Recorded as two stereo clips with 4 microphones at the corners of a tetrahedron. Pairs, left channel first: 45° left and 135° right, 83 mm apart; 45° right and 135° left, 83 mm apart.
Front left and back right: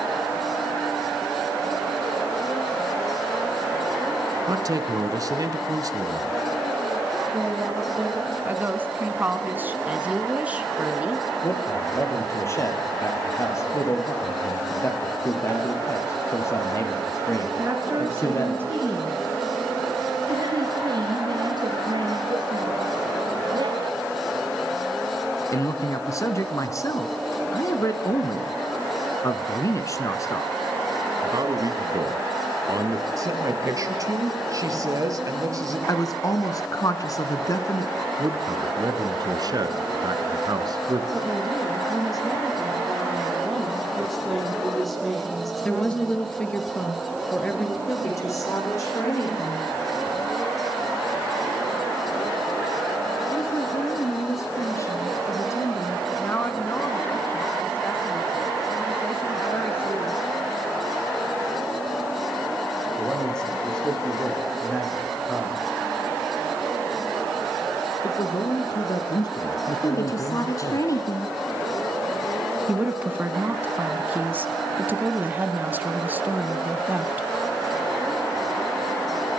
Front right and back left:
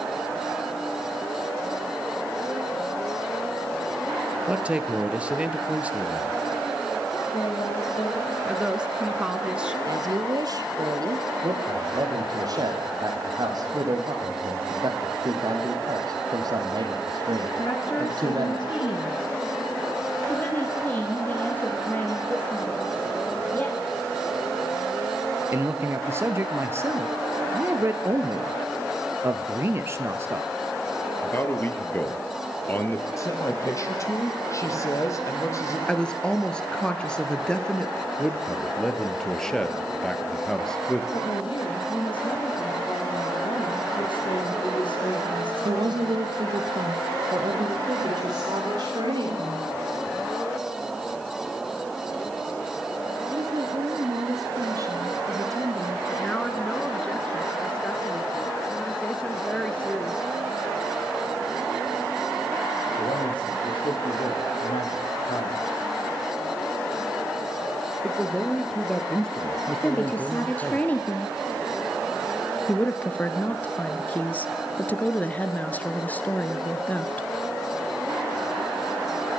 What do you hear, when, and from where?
4.5 s a man speaking: 155° right, 2.0 m
7.1 s a woman speaking: 60° right, 7.5 m
8.4 s a woman speaking: 160° right, 1.8 m
9.8 s a woman speaking: 155° left, 2.0 m
11.4 s a man speaking: 100° left, 5 m
17.6 s a woman speaking: 70° right, 7.5 m
20.3 s a woman speaking: 110° right, 3.5 m
25.5 s a man speaking: 85° left, 1.7 m
31.2 s a man speaking: 105° right, 2.5 m
33.2 s a man speaking: 90° right, 3.5 m
35.9 s a woman speaking: 30° left, 1.7 m
38.2 s a man speaking: 125° right, 2.5 m
41.1 s a woman speaking: 45° right, 7 m
45.6 s a woman speaking: 120° left, 3 m
47.9 s a woman speaking: 95° left, 9 m
53.3 s a woman speaking: 95° left, 3 m
56.1 s a woman speaking: 15° left, 1.7 m
63.0 s a man speaking: 35° right, 7.5 m
68.0 s a man speaking: 35° left, 1.6 m
69.8 s a woman speaking: 20° left, 1.6 m
72.7 s a woman speaking: 90° right, 1.2 m